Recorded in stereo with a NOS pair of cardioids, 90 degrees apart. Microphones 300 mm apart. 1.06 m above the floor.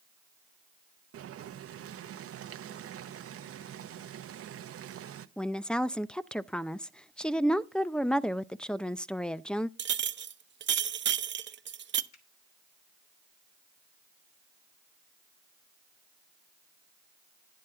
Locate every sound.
1.1 s boiling: 50° right, 0.8 m
5.4 s a woman speaking: 5° left, 0.5 m
9.8 s a clink: 40° right, 0.8 m
12.1 s a finger snap: 65° left, 3 m